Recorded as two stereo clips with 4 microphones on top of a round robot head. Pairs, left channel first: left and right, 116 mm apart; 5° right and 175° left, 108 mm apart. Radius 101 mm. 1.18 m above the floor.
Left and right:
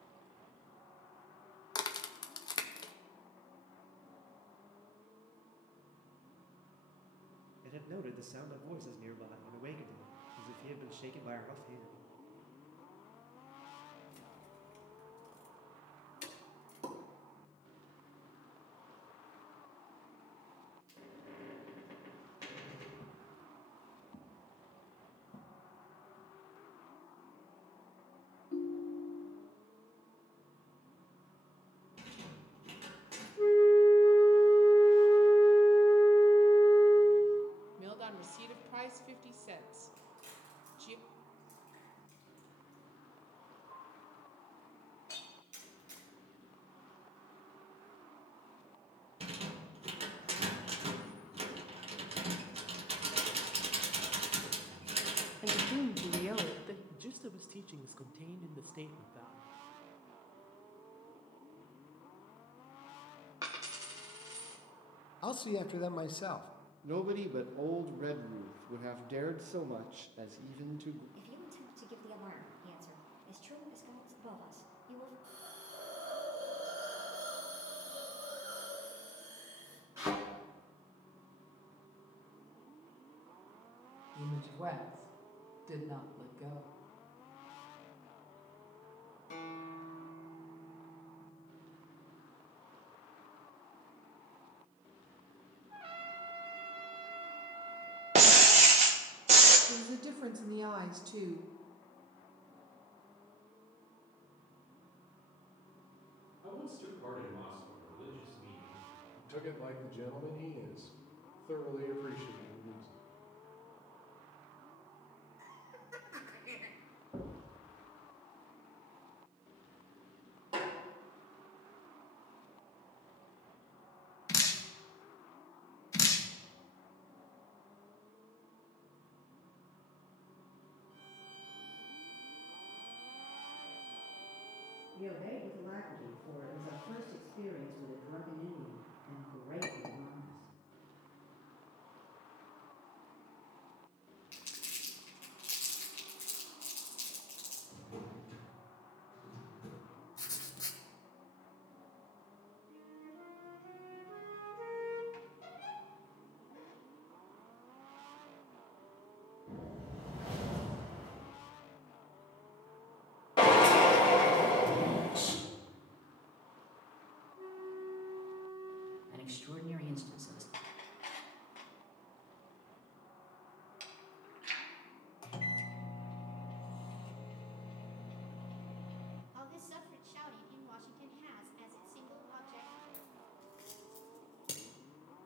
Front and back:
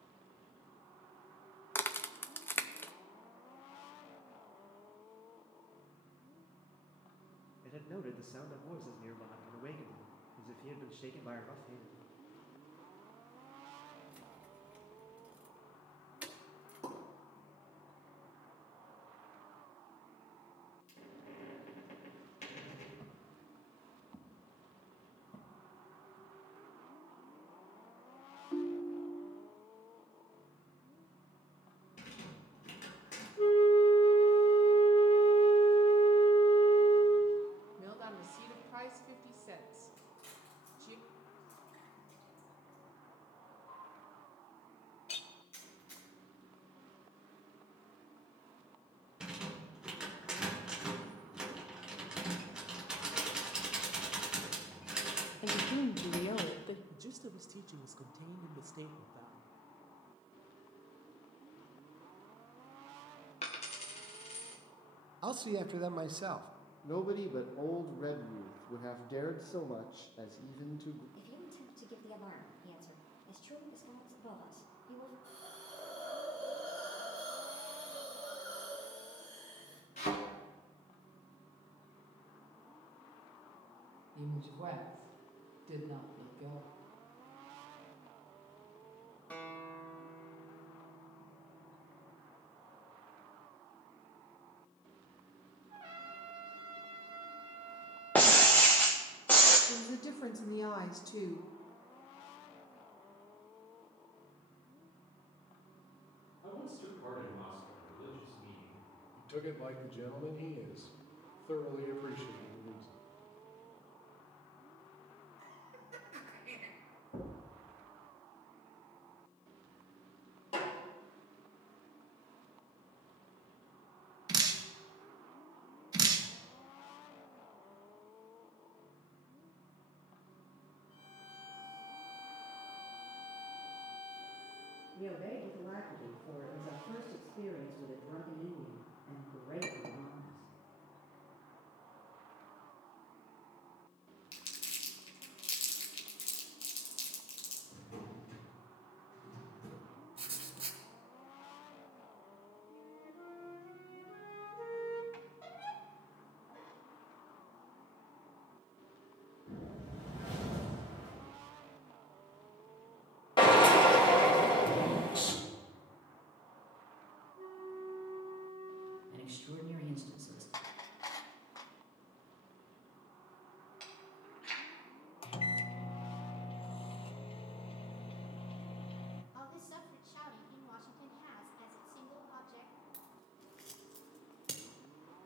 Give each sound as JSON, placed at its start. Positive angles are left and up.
{"t": 1.8, "sound": "a crack", "azimuth_deg": 55, "distance_m": 0.7}
{"t": 7.6, "sound": "a man speaking", "azimuth_deg": -90, "distance_m": 0.7}
{"t": 14.1, "sound": "keys jangling", "azimuth_deg": 95, "distance_m": 1.1}
{"t": 16.8, "sound": "a pop", "azimuth_deg": -115, "distance_m": 2.5}
{"t": 20.9, "sound": "a squeak", "azimuth_deg": -20, "distance_m": 3.5}
{"t": 23.0, "sound": "footsteps", "azimuth_deg": 95, "distance_m": 1.5}
{"t": 28.5, "sound": "a ringtone", "azimuth_deg": 70, "distance_m": 0.6}
{"t": 32.0, "sound": "a rattle", "azimuth_deg": -35, "distance_m": 0.7}
{"t": 33.4, "sound": "a flute", "azimuth_deg": 20, "distance_m": 0.5}
{"t": 37.8, "sound": "a woman speaking", "azimuth_deg": -120, "distance_m": 0.7}
{"t": 40.0, "sound": "a crack", "azimuth_deg": -75, "distance_m": 5.0}
{"t": 45.1, "sound": "a clink", "azimuth_deg": 20, "distance_m": 0.6}
{"t": 49.2, "sound": "a rattle", "azimuth_deg": -105, "distance_m": 1.0}
{"t": 55.4, "sound": "a woman speaking", "azimuth_deg": -5, "distance_m": 0.6}
{"t": 56.9, "sound": "a woman speaking", "azimuth_deg": -160, "distance_m": 0.6}
{"t": 63.4, "sound": "a dropped coin", "azimuth_deg": -20, "distance_m": 0.7}
{"t": 65.2, "sound": "a man speaking", "azimuth_deg": 135, "distance_m": 0.6}
{"t": 66.8, "sound": "a man speaking", "azimuth_deg": -65, "distance_m": 0.5}
{"t": 71.2, "sound": "a woman speaking", "azimuth_deg": -60, "distance_m": 1.4}
{"t": 75.2, "sound": "a hiss", "azimuth_deg": -80, "distance_m": 3.0}
{"t": 80.0, "sound": "a thud", "azimuth_deg": -15, "distance_m": 1.6}
{"t": 84.2, "sound": "a woman speaking", "azimuth_deg": -155, "distance_m": 1.6}
{"t": 89.3, "sound": "a guitar", "azimuth_deg": 70, "distance_m": 1.1}
{"t": 95.7, "sound": "a trumpet", "azimuth_deg": -125, "distance_m": 1.9}
{"t": 98.2, "sound": "breaking glass", "azimuth_deg": -85, "distance_m": 0.6}
{"t": 99.7, "sound": "a woman speaking", "azimuth_deg": -50, "distance_m": 0.7}
{"t": 106.4, "sound": "a man speaking", "azimuth_deg": -35, "distance_m": 4.5}
{"t": 109.2, "sound": "a man speaking", "azimuth_deg": 20, "distance_m": 2.0}
{"t": 115.4, "sound": "laughter", "azimuth_deg": -155, "distance_m": 2.0}
{"t": 117.1, "sound": "a thud", "azimuth_deg": -20, "distance_m": 4.5}
{"t": 120.5, "sound": "a snare drum", "azimuth_deg": -40, "distance_m": 3.0}
{"t": 124.3, "sound": "dripping", "azimuth_deg": 140, "distance_m": 0.5}
{"t": 130.9, "sound": "a violin", "azimuth_deg": -45, "distance_m": 3.0}
{"t": 134.9, "sound": "a woman speaking", "azimuth_deg": -60, "distance_m": 2.5}
{"t": 139.6, "sound": "a clink", "azimuth_deg": 155, "distance_m": 1.1}
{"t": 144.3, "sound": "crumpling", "azimuth_deg": 15, "distance_m": 1.2}
{"t": 147.7, "sound": "a drawer", "azimuth_deg": -35, "distance_m": 3.5}
{"t": 150.2, "sound": "writing", "azimuth_deg": 150, "distance_m": 1.4}
{"t": 152.7, "sound": "a flute", "azimuth_deg": -65, "distance_m": 1.3}
{"t": 155.1, "sound": "a squeak", "azimuth_deg": 65, "distance_m": 1.9}
{"t": 159.5, "sound": "a whoosh", "azimuth_deg": -45, "distance_m": 3.0}
{"t": 163.4, "sound": "a drill", "azimuth_deg": 35, "distance_m": 1.9}
{"t": 167.4, "sound": "a flute", "azimuth_deg": -145, "distance_m": 0.9}
{"t": 169.1, "sound": "a man speaking", "azimuth_deg": -155, "distance_m": 2.5}
{"t": 170.5, "sound": "dishes clattering", "azimuth_deg": 50, "distance_m": 0.5}
{"t": 173.8, "sound": "chewing", "azimuth_deg": -90, "distance_m": 1.7}
{"t": 175.2, "sound": "a microwave", "azimuth_deg": 35, "distance_m": 0.5}
{"t": 179.3, "sound": "a woman speaking", "azimuth_deg": -65, "distance_m": 1.3}
{"t": 182.9, "sound": "scissors", "azimuth_deg": 75, "distance_m": 0.9}